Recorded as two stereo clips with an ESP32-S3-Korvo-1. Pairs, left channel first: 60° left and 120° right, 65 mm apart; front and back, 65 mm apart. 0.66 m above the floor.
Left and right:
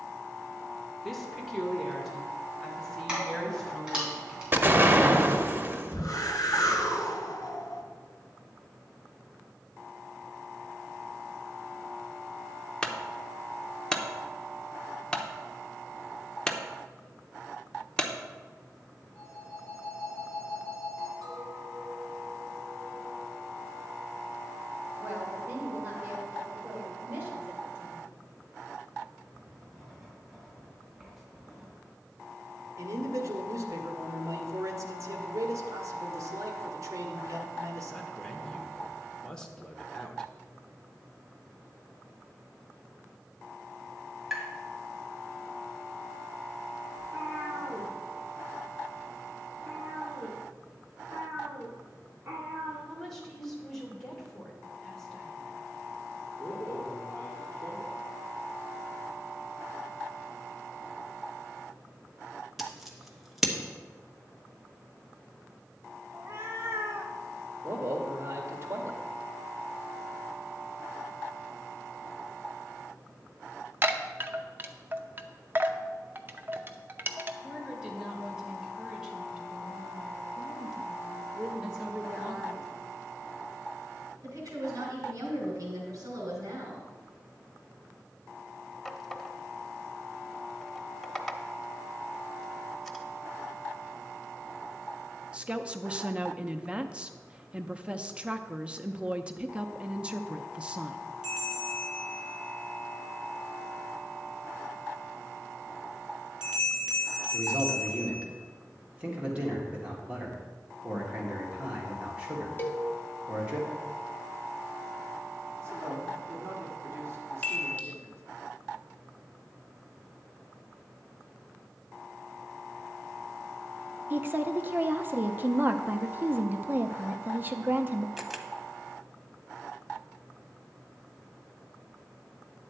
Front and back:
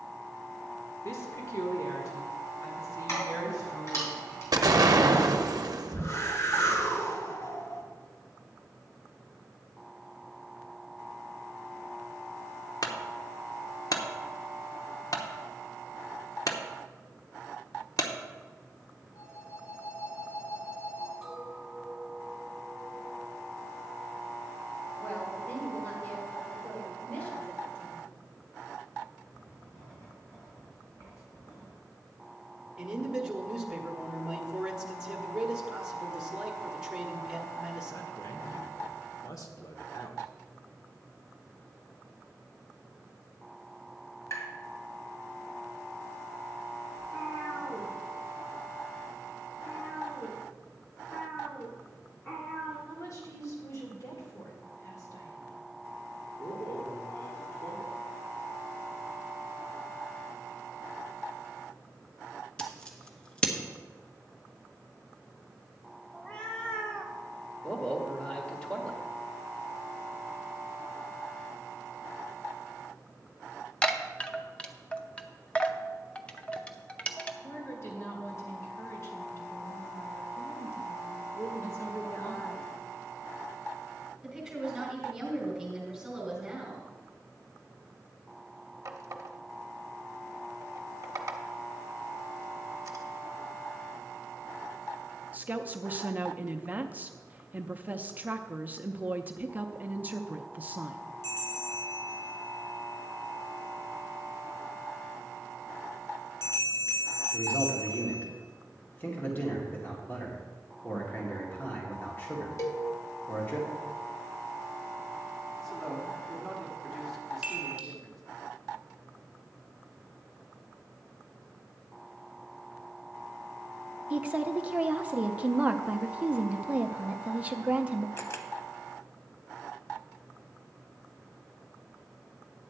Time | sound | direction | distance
1.0 | a woman speaking | 30° right | 1.6 m
3.1 | keys jangling | 45° right | 3.5 m
4.5 | an explosion | 175° right | 0.7 m
5.9 | a whoosh | 35° left | 1.2 m
12.8 | a clunk | 15° right | 0.8 m
19.1 | a phone ringing | 5° right | 4.5 m
21.2 | a clink | 105° right | 2 m
24.9 | a woman speaking | 60° right | 2.5 m
29.2 | writing | 35° right | 4.5 m
32.8 | a man speaking | 100° right | 1.5 m
37.9 | a man speaking | 15° right | 1.4 m
44.3 | tapping | 35° right | 2 m
47.0 | a cat meowing | 60° right | 4.5 m
52.9 | a woman speaking | 25° right | 3 m
56.4 | a man speaking | 10° left | 1.9 m
62.6 | scissors | 35° right | 1.2 m
66.1 | a cat meowing | 75° right | 1.1 m
67.6 | a man speaking | 75° right | 1.6 m
73.8 | a chime | 65° right | 0.7 m
77.4 | a woman speaking | 40° right | 2.5 m
81.3 | a woman speaking | 35° right | 1.5 m
84.2 | a woman speaking | 95° right | 3.5 m
88.8 | a running tap | 150° left | 0.9 m
95.3 | a woman speaking | 165° right | 0.6 m
101.2 | a bell | 45° right | 2.5 m
107.3 | a man speaking | 50° right | 1.9 m
112.6 | a cowbell | 15° left | 1.0 m
115.6 | a man speaking | 85° right | 1.7 m
117.4 | a chime | 115° left | 0.7 m
124.1 | a woman speaking | 130° right | 0.5 m
128.2 | a camera shutter | 35° right | 0.7 m